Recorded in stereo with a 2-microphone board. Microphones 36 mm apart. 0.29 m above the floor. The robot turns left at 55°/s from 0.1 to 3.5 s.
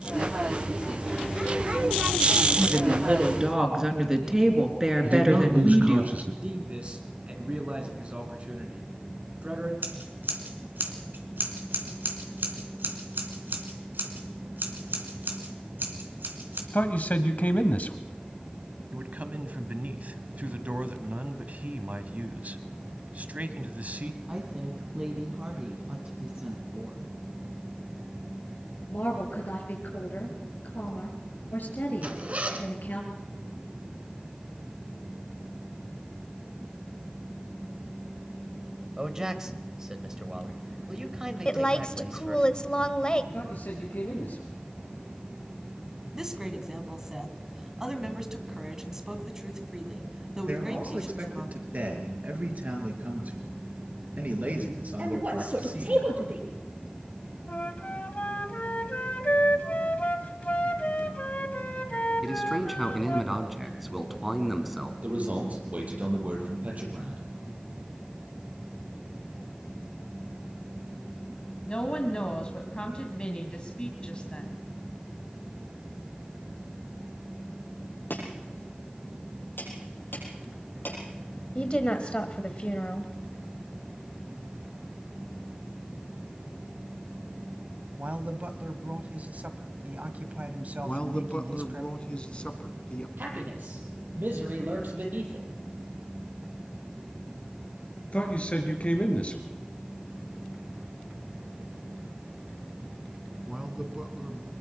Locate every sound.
2.6 s a woman speaking: 110° right, 3.5 m; by 6.0 s 160° right, 3.5 m
5.0 s a man speaking: 45° right (ahead or behind), 3.5 m
6.4 s a man speaking: 35° right (ahead or behind), 4 m
9.8 s scissors: 70° right (ahead or behind), 3 m
16.7 s a man speaking: 50° left (ahead or behind), 1.3 m
18.9 s a man speaking: 50° right (ahead or behind), 1.5 m
24.3 s a woman speaking: 40° right (ahead or behind), 2.5 m
28.9 s a woman speaking: 55° left (ahead or behind), 6 m
32.0 s a zipper: 45° right (ahead or behind), 2 m
39.0 s a man speaking: 20° right (ahead or behind), 1.6 m
41.5 s a woman speaking: 25° left (ahead or behind), 1.2 m
43.3 s a man speaking: 55° left (ahead or behind), 4.5 m
46.1 s a woman speaking: 15° right (ahead or behind), 2.5 m
50.5 s a man speaking: 50° right (ahead or behind), 5.5 m
55.0 s a woman speaking: 55° right (ahead or behind), 6.5 m
57.5 s a flute: 45° left (ahead or behind), 1.3 m
62.2 s a man speaking: 5° right (ahead or behind), 2.5 m
65.0 s a man speaking: 40° right (ahead or behind), 6.5 m
71.7 s a woman speaking: 30° left (ahead or behind), 1.9 m
78.1 s chopping: 75° left (ahead or behind), 7 m
81.5 s a woman speaking: 35° left (ahead or behind), 1.3 m
88.0 s a man speaking: 45° right (ahead or behind), 1.7 m
90.8 s a man speaking: 30° left (ahead or behind), 2.5 m
93.2 s a man speaking: 65° right (ahead or behind), 7.5 m
98.1 s a man speaking: 40° left (ahead or behind), 4 m
103.5 s a man speaking: 15° right (ahead or behind), 2.5 m